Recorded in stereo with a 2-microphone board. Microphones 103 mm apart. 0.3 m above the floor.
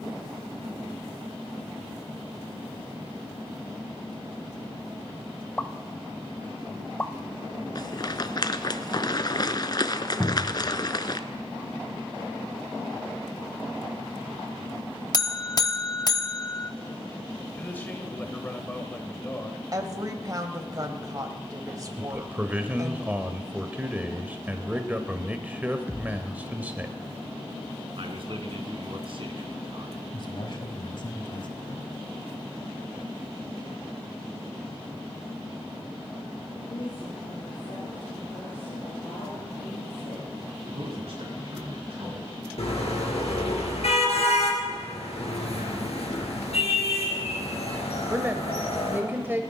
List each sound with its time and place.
5.6 s a pop: 10° left (ahead or behind), 0.6 m
7.8 s a rattle: 45° left (ahead or behind), 0.7 m
10.2 s a cupboard door: 10° right (ahead or behind), 2.5 m
15.1 s a buzzer: 40° left (ahead or behind), 0.5 m
17.6 s a man speaking: 20° left (ahead or behind), 1.2 m
19.7 s a woman speaking: 35° right (ahead or behind), 1.4 m
22.0 s a man speaking: 15° right (ahead or behind), 1.0 m
25.9 s a thud: 20° right (ahead or behind), 1.5 m
28.0 s a man speaking: 60° right (ahead or behind), 2.5 m
30.1 s a man speaking: 55° left (ahead or behind), 1.7 m
36.5 s a woman speaking: 70° left (ahead or behind), 9.5 m
40.6 s a man speaking: 70° right (ahead or behind), 4.5 m
42.6 s a car horn: 80° left, 3 m
48.1 s a woman speaking: 20° right (ahead or behind), 1.0 m